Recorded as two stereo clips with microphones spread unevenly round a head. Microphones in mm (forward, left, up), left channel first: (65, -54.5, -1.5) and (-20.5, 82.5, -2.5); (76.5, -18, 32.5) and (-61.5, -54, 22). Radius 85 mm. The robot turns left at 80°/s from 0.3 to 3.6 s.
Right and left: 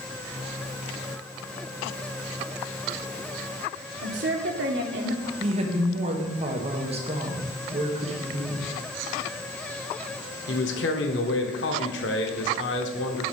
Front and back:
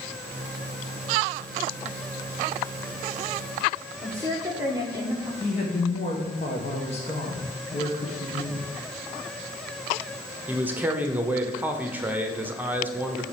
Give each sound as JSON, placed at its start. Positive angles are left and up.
{"t": 4.0, "sound": "a woman speaking", "azimuth_deg": 120, "distance_m": 1.1}
{"t": 5.4, "sound": "a woman speaking", "azimuth_deg": 70, "distance_m": 1.2}
{"t": 10.5, "sound": "a man speaking", "azimuth_deg": -85, "distance_m": 1.0}